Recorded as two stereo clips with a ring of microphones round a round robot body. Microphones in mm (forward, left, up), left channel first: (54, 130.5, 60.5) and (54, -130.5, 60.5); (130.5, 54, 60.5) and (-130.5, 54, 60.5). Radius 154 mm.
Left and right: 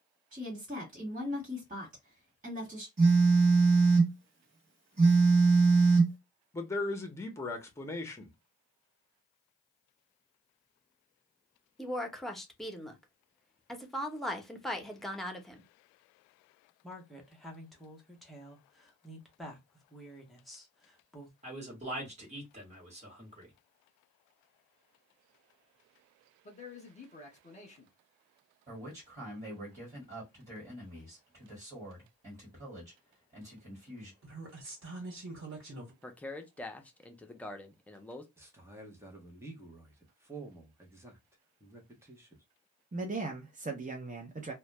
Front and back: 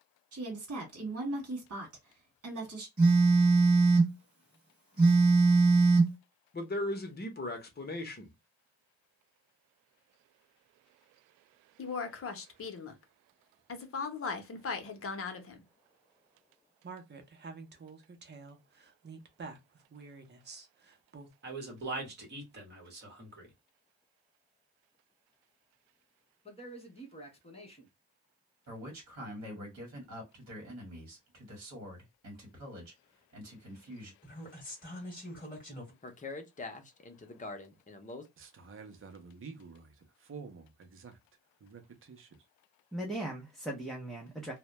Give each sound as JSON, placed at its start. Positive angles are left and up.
{"t": 0.3, "sound": "a woman speaking", "azimuth_deg": -150, "distance_m": 1.5}
{"t": 3.0, "sound": "a phone buzzing", "azimuth_deg": -135, "distance_m": 0.7}
{"t": 6.5, "sound": "a man speaking", "azimuth_deg": 15, "distance_m": 0.7}
{"t": 11.8, "sound": "a woman speaking", "azimuth_deg": 0, "distance_m": 0.7}
{"t": 16.8, "sound": "a woman speaking", "azimuth_deg": 180, "distance_m": 0.7}
{"t": 21.4, "sound": "a man speaking", "azimuth_deg": -145, "distance_m": 1.1}
{"t": 26.4, "sound": "a man speaking", "azimuth_deg": 50, "distance_m": 1.1}
{"t": 28.7, "sound": "a man speaking", "azimuth_deg": -150, "distance_m": 1.3}
{"t": 34.2, "sound": "a woman speaking", "azimuth_deg": -85, "distance_m": 1.5}
{"t": 36.0, "sound": "a man speaking", "azimuth_deg": 10, "distance_m": 0.6}
{"t": 38.4, "sound": "a man speaking", "azimuth_deg": -165, "distance_m": 0.6}
{"t": 42.9, "sound": "a man speaking", "azimuth_deg": -85, "distance_m": 0.6}